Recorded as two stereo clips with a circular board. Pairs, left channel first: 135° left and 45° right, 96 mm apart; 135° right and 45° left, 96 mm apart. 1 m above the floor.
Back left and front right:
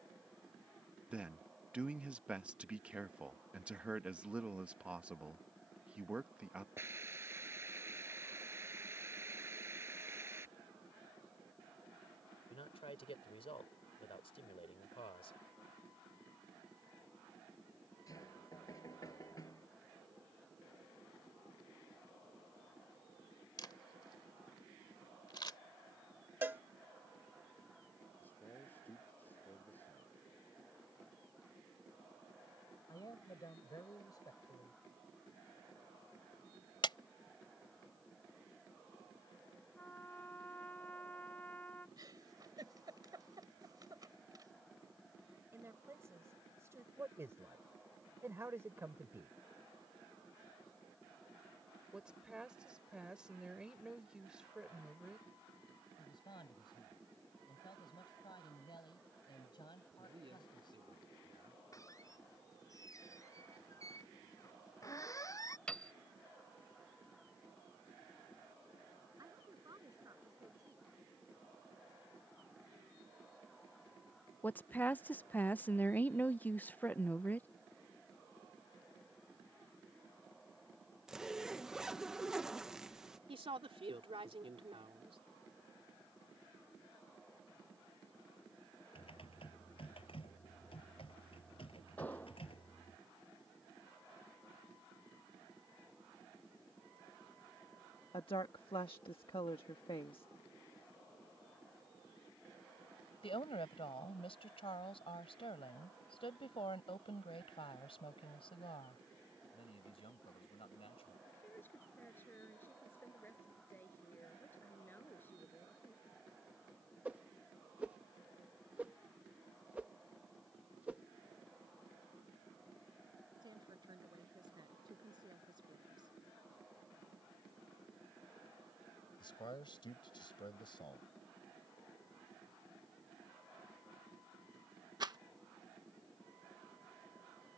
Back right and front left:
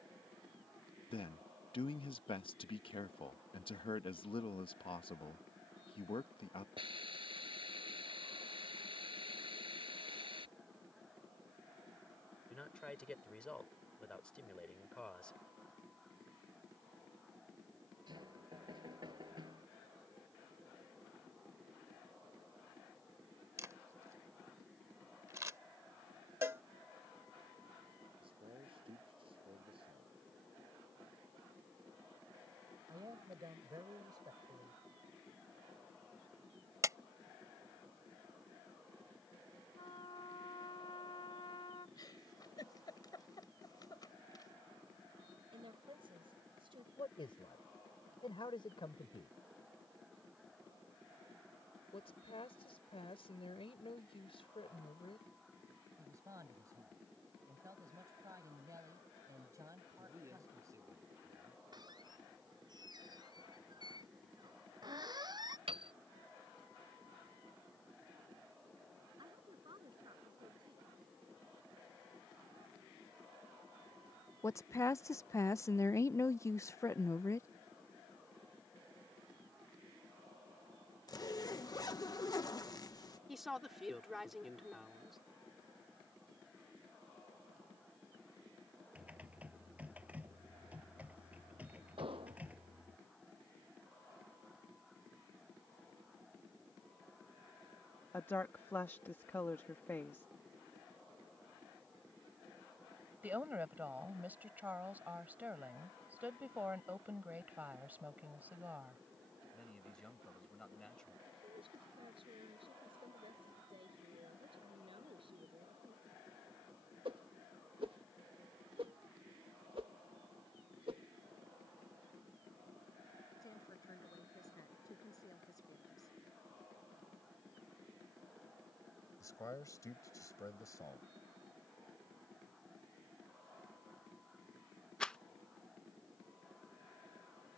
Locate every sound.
1.1 s a man speaking: 120° right
6.8 s a hiss: 20° left
12.5 s a man speaking: 145° left
18.1 s knocking: 85° left
23.6 s a camera shutter: 100° left
26.4 s a cowbell: 5° left
28.2 s a man speaking: 65° left
32.9 s a man speaking: 90° left
36.8 s a clap: 100° left
39.8 s a trumpet: 150° right
42.0 s a giggle: 90° right
45.5 s a woman speaking: 20° left
47.0 s a man speaking: 105° right
51.9 s a woman speaking: 125° right
56.0 s a man speaking: 100° left
60.0 s a man speaking: 15° right
61.7 s a squeak: 85° left
65.7 s a piano: 55° left
69.2 s a woman speaking: 5° left
74.4 s a woman speaking: 165° right
81.1 s a zipper: 125° right
83.3 s a woman speaking: 45° right
89.0 s typing on a keyboard: 120° left
92.0 s an explosion: 65° left
98.1 s a woman speaking: 160° left
103.2 s a woman speaking: 115° left
109.5 s a man speaking: 140° left
111.3 s a woman speaking: 70° left
117.0 s a whoosh: 30° left
123.4 s a woman speaking: 85° right
129.2 s a man speaking: 170° left
135.0 s a rattle: 60° right